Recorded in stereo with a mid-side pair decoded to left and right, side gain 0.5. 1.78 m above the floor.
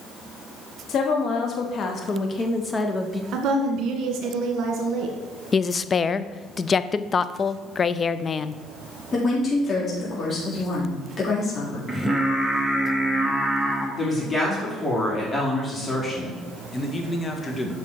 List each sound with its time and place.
0.9 s a woman speaking: 60° left, 2.5 m; by 3.2 s straight ahead, 1.3 m
3.3 s a woman speaking: 70° right, 1.9 m
5.5 s a woman speaking: 35° left, 0.6 m
9.1 s a woman speaking: 30° left, 3.5 m
11.9 s singing: 5° right, 2 m
14.0 s a woman speaking: 25° left, 4.5 m
16.7 s a man speaking: 20° left, 1.9 m